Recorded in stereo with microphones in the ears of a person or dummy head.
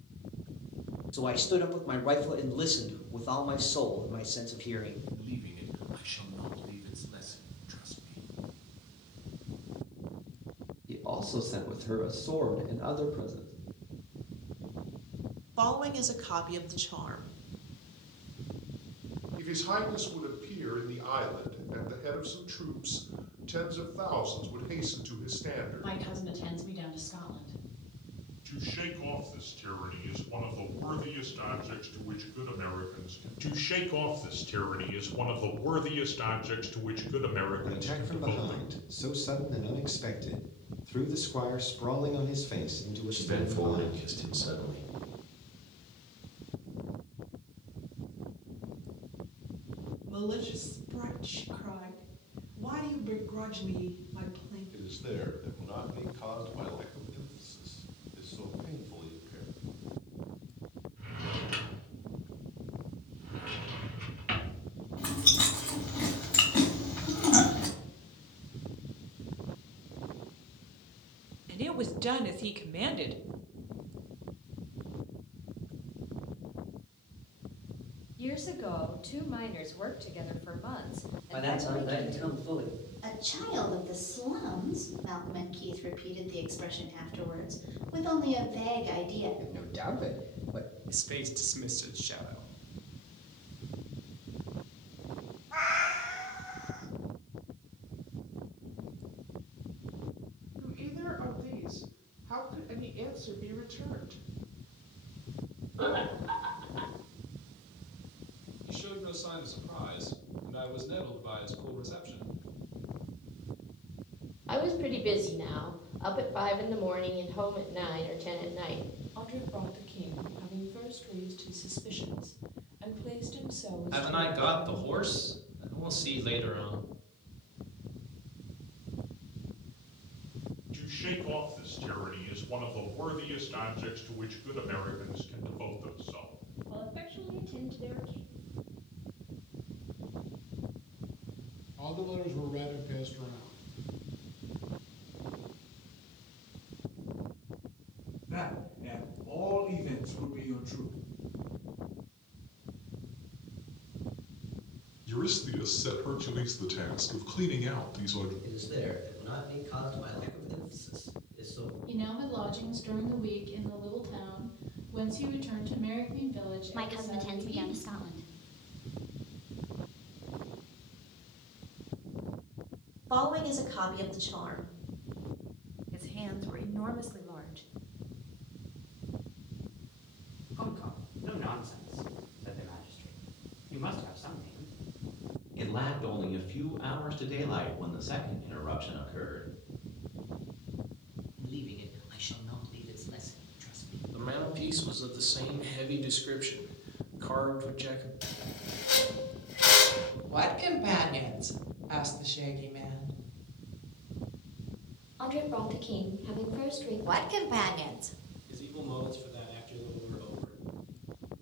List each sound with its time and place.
1.1 s a man speaking: 25° left (ahead or behind), 0.6 m
5.1 s a man speaking: 65° right (ahead or behind), 1.1 m
10.9 s a man speaking: 15° right (ahead or behind), 0.6 m
15.6 s a woman speaking: 70° right (ahead or behind), 0.5 m
19.4 s a man speaking: 45° right (ahead or behind), 0.8 m
25.8 s a woman speaking: 20° left (ahead or behind), 1.9 m
28.4 s a man speaking: 80° right, 1.6 m
33.4 s a man speaking: 65° left (ahead or behind), 0.5 m
37.6 s a man speaking: 15° left (ahead or behind), 0.8 m
43.1 s a man speaking: 70° right (ahead or behind), 0.8 m
50.1 s a woman speaking: 35° right (ahead or behind), 1.4 m
54.7 s a man speaking: 5° left (ahead or behind), 1.1 m
61.0 s a drawer: 40° right (ahead or behind), 1.5 m
65.0 s chewing: 10° left (ahead or behind), 1.2 m
71.5 s a woman speaking: 40° right (ahead or behind), 0.5 m
78.2 s a woman speaking: 20° left (ahead or behind), 0.7 m
81.3 s a man speaking: 20° left (ahead or behind), 2.5 m
83.0 s a woman speaking: 25° right (ahead or behind), 2 m
89.4 s a man speaking: centre (ahead or behind), 0.6 m
90.9 s a man speaking: 65° right (ahead or behind), 0.7 m
95.5 s a cat meowing: 5° right (ahead or behind), 0.9 m
100.6 s a woman speaking: 75° right (ahead or behind), 0.7 m
105.8 s laughter: 75° right (ahead or behind), 1.5 m
108.6 s a man speaking: 70° right (ahead or behind), 1.6 m
114.5 s a woman speaking: centre (ahead or behind), 0.9 m
119.2 s a woman speaking: 10° right (ahead or behind), 1.2 m
123.9 s a man speaking: 85° right, 1.1 m
130.7 s a man speaking: 10° right (ahead or behind), 1.1 m
136.7 s a woman speaking: 25° right (ahead or behind), 0.5 m
141.8 s a man speaking: 15° left (ahead or behind), 0.9 m
148.3 s a man speaking: 30° left (ahead or behind), 2 m
155.1 s a man speaking: 60° left (ahead or behind), 0.8 m
158.4 s a man speaking: 90° right, 1.9 m
161.9 s a woman speaking: 25° right (ahead or behind), 1.3 m
166.7 s a woman speaking: 5° right (ahead or behind), 0.6 m
173.1 s a woman speaking: 15° right (ahead or behind), 1.0 m
175.9 s a woman speaking: 10° right (ahead or behind), 0.6 m
180.6 s a man speaking: 15° left (ahead or behind), 2.5 m
185.6 s a man speaking: 20° left (ahead or behind), 0.8 m
191.4 s a man speaking: 45° left (ahead or behind), 1.1 m
194.1 s a man speaking: 50° right (ahead or behind), 0.9 m
198.2 s a squeak: 55° left (ahead or behind), 0.8 m
200.3 s a woman speaking: 65° right (ahead or behind), 1.2 m
205.2 s a woman speaking: 5° right (ahead or behind), 1.9 m
207.1 s a woman speaking: 60° right (ahead or behind), 0.6 m
208.5 s a man speaking: 85° right, 1.3 m